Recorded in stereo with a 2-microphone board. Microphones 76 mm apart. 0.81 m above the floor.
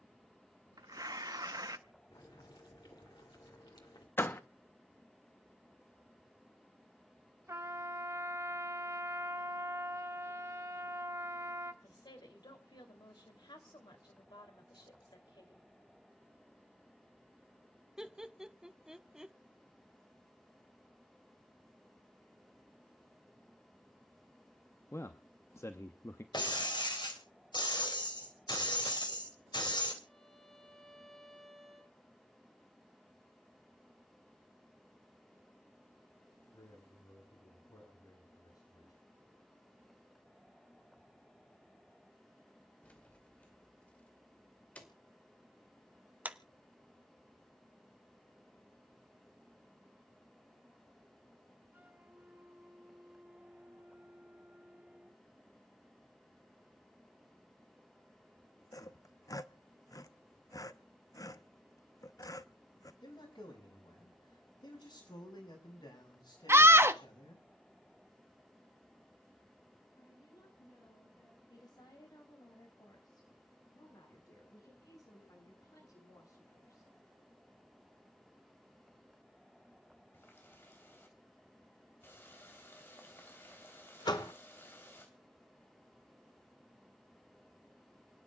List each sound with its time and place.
0.8 s tearing paper: 55° right (ahead or behind), 0.7 m
2.1 s boiling: 70° left (ahead or behind), 2.5 m
4.2 s a door slam: 30° left (ahead or behind), 0.8 m
7.5 s a trumpet: 40° right (ahead or behind), 0.8 m
11.8 s a woman speaking: 80° left, 3 m
18.0 s laughter: 5° right (ahead or behind), 0.5 m
24.9 s a man speaking: 40° left (ahead or behind), 0.8 m
26.3 s breaking glass: 80° left, 2.5 m
30.0 s a violin: 5° left (ahead or behind), 3 m
36.5 s a man speaking: 65° left (ahead or behind), 7.5 m
42.8 s keys jangling: 20° left (ahead or behind), 2.5 m
46.2 s a clap: 20° right (ahead or behind), 0.8 m
51.7 s a flute: 30° right (ahead or behind), 7 m
58.7 s sawing: 50° left (ahead or behind), 0.7 m
63.0 s a man speaking: 85° left, 6.5 m
66.5 s a scream: 35° right (ahead or behind), 0.8 m
70.0 s a woman speaking: 65° left (ahead or behind), 7.5 m
71.5 s a woman speaking: 60° left (ahead or behind), 5 m
73.7 s a woman speaking: 55° left (ahead or behind), 9.5 m
80.1 s a running tap: 30° left (ahead or behind), 3.5 m
84.1 s a door slam: 65° left (ahead or behind), 1.4 m